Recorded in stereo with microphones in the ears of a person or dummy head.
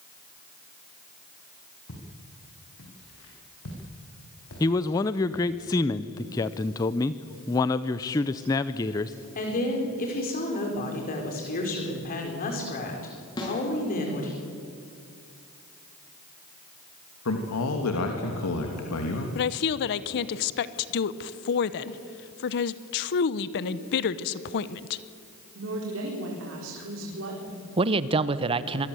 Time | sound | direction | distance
1.9 | footsteps | 65° left (ahead or behind) | 6.5 m
4.6 | a man speaking | 15° left (ahead or behind) | 0.6 m
9.3 | a woman speaking | 40° left (ahead or behind) | 5.5 m
13.4 | a snare drum | 25° left (ahead or behind) | 6.5 m
17.2 | a man speaking | 75° left (ahead or behind) | 2.5 m
19.4 | a woman speaking | 55° left (ahead or behind) | 0.9 m
25.6 | a woman speaking | 75° right (ahead or behind) | 4.5 m
27.8 | a man speaking | 30° right (ahead or behind) | 1.2 m